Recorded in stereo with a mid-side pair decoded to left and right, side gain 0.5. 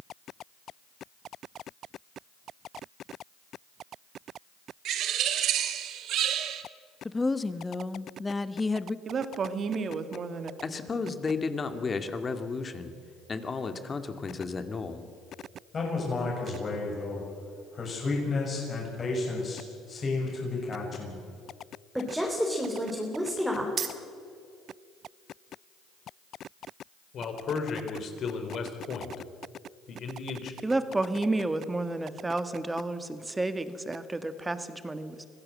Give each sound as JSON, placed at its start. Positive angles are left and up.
{"t": 4.8, "sound": "a bird", "azimuth_deg": -65, "distance_m": 1.5}
{"t": 7.0, "sound": "a woman speaking", "azimuth_deg": 15, "distance_m": 1.2}
{"t": 9.1, "sound": "a woman speaking", "azimuth_deg": -45, "distance_m": 2.0}
{"t": 10.6, "sound": "a man speaking", "azimuth_deg": 30, "distance_m": 2.0}
{"t": 15.7, "sound": "a man speaking", "azimuth_deg": 35, "distance_m": 7.0}
{"t": 21.9, "sound": "a woman speaking", "azimuth_deg": -5, "distance_m": 4.0}
{"t": 23.8, "sound": "keys jangling", "azimuth_deg": -50, "distance_m": 2.5}
{"t": 27.1, "sound": "a man speaking", "azimuth_deg": 55, "distance_m": 4.0}
{"t": 30.6, "sound": "a woman speaking", "azimuth_deg": -20, "distance_m": 1.7}